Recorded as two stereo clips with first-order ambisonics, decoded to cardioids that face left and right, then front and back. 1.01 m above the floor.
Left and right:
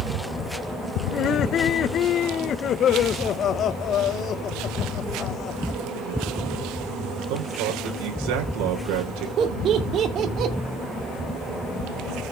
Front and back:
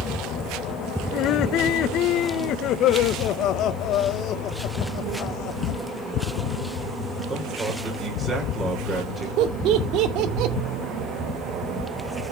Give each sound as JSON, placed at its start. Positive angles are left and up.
{"t": 1.1, "sound": "laughter", "azimuth_deg": 40, "distance_m": 0.6}
{"t": 7.3, "sound": "a man speaking", "azimuth_deg": -105, "distance_m": 4.0}
{"t": 9.4, "sound": "laughter", "azimuth_deg": -145, "distance_m": 2.0}